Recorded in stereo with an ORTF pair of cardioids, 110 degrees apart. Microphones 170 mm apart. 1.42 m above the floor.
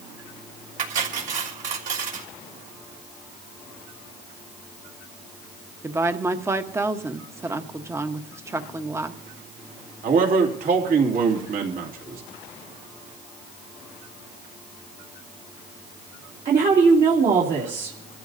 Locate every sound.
0.8 s cutlery clinking: 55° right, 3.5 m
5.8 s a woman speaking: 15° right, 1.2 m
10.0 s a man speaking: 60° right, 3 m
16.4 s a woman speaking: 45° right, 2.5 m